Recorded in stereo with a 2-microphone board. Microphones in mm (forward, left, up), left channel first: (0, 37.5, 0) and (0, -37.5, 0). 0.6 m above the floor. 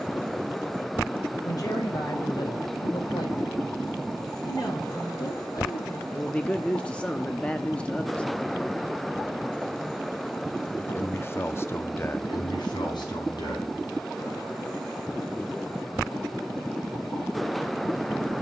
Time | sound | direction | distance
1.4 | a man speaking | 55° left (ahead or behind) | 3.5 m
4.4 | a woman speaking | 55° left (ahead or behind) | 9 m
6.1 | a man speaking | 15° left (ahead or behind) | 0.6 m
10.9 | a man speaking | 35° left (ahead or behind) | 0.6 m
12.2 | a man speaking | 75° left (ahead or behind) | 5 m